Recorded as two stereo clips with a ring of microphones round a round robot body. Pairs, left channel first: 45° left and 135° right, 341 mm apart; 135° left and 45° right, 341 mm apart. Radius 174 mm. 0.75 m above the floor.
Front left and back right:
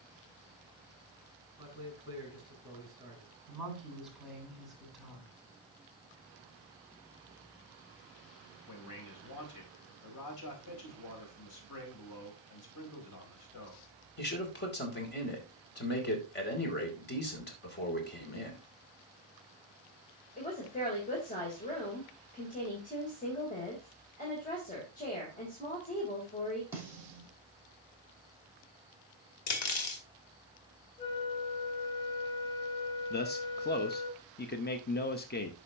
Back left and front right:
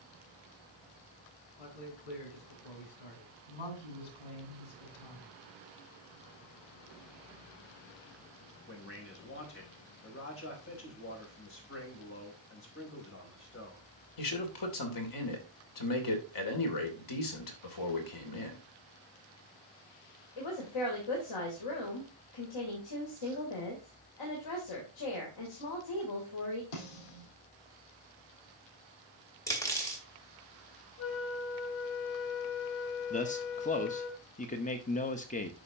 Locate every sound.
1.6 s a man speaking: 145° left, 6 m
3.5 s a woman speaking: 135° left, 8 m
8.7 s a man speaking: 80° left, 4 m
14.2 s a man speaking: 105° left, 3 m
20.4 s a woman speaking: 115° left, 3 m
26.7 s a snare drum: 140° left, 6.5 m
29.5 s cutlery clinking: 55° left, 2 m
31.0 s a flute: 105° left, 1.2 m
33.1 s a man speaking: 85° left, 1.0 m